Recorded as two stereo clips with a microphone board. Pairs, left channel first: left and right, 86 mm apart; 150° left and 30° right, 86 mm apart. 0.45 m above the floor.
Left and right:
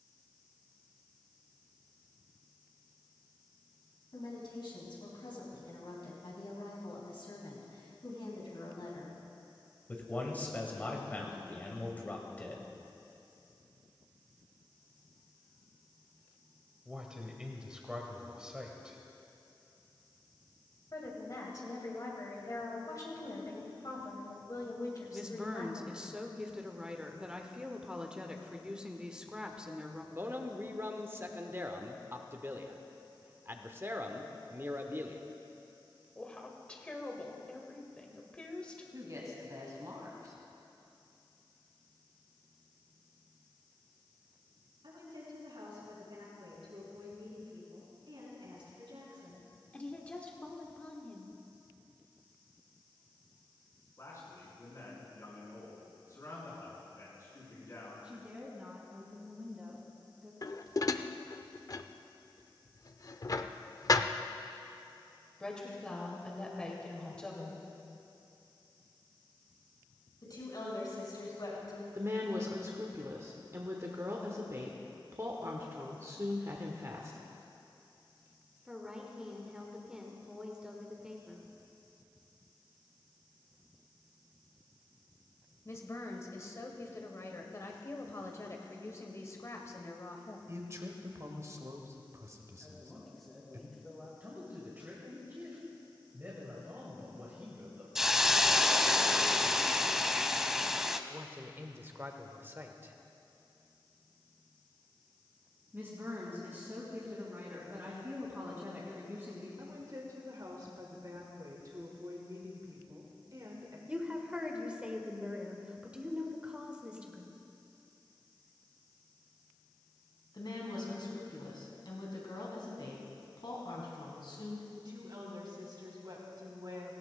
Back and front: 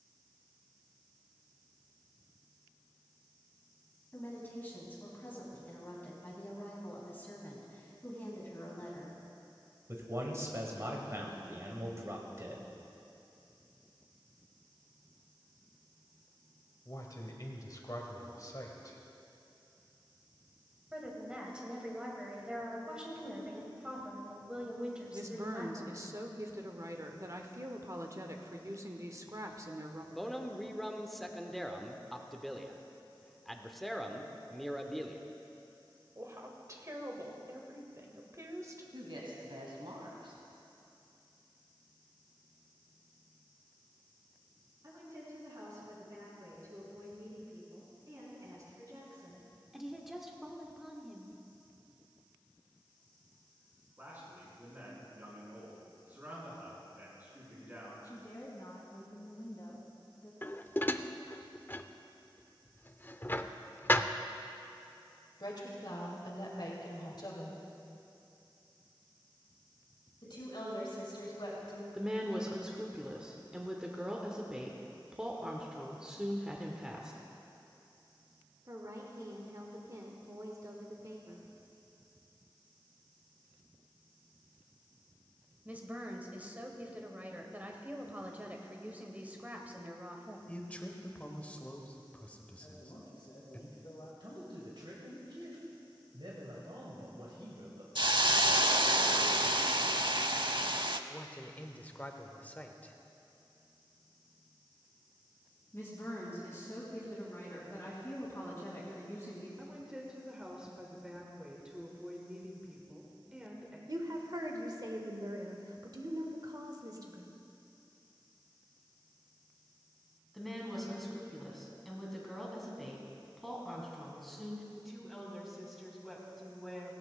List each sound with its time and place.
4.1 s a woman speaking: 85° left, 4 m
9.9 s a man speaking: 20° left, 2 m
16.9 s a man speaking: 170° right, 1.9 m
20.9 s a woman speaking: 50° left, 2.5 m
25.1 s a woman speaking: 15° right, 1.1 m
30.1 s a man speaking: 125° right, 1.0 m
36.1 s a woman speaking: 15° left, 1.8 m
38.9 s a woman speaking: 45° right, 2.5 m
44.8 s a woman speaking: 75° right, 5.5 m
49.7 s a woman speaking: 50° left, 1.3 m
54.0 s a man speaking: 40° left, 5 m
58.0 s a woman speaking: 160° right, 2.5 m
60.4 s dishes clattering: 95° left, 0.5 m
65.4 s a woman speaking: 165° left, 2 m
70.2 s a woman speaking: 125° left, 5.5 m
71.9 s a woman speaking: 105° right, 1.1 m
78.7 s a woman speaking: 15° right, 1.3 m
85.7 s a woman speaking: 40° left, 1.6 m
90.5 s a man speaking: 140° right, 1.5 m
92.6 s a man speaking: 175° left, 2.5 m
94.2 s a man speaking: 25° right, 2 m
98.0 s a hiss: 5° right, 0.5 m
101.1 s a man speaking: 145° right, 1.0 m
105.7 s a woman speaking: 150° right, 3 m
109.6 s a woman speaking: 105° right, 1.5 m
113.9 s a woman speaking: 15° right, 1.4 m
120.3 s a woman speaking: 60° left, 3 m
124.8 s a woman speaking: 120° right, 3 m